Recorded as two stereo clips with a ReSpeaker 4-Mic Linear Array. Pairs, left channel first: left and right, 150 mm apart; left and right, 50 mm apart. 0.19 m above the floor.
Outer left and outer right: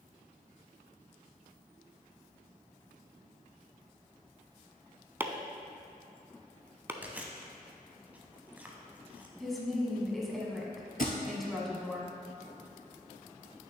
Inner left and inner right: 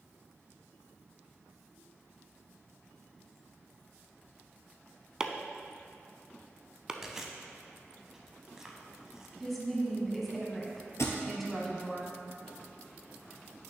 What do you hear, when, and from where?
5.2 s chopping: 15° right (ahead or behind), 0.5 m
7.0 s chewing: 10° right (ahead or behind), 0.8 m
9.4 s a woman speaking: centre (ahead or behind), 1.4 m
11.0 s a thud: 70° left (ahead or behind), 1.1 m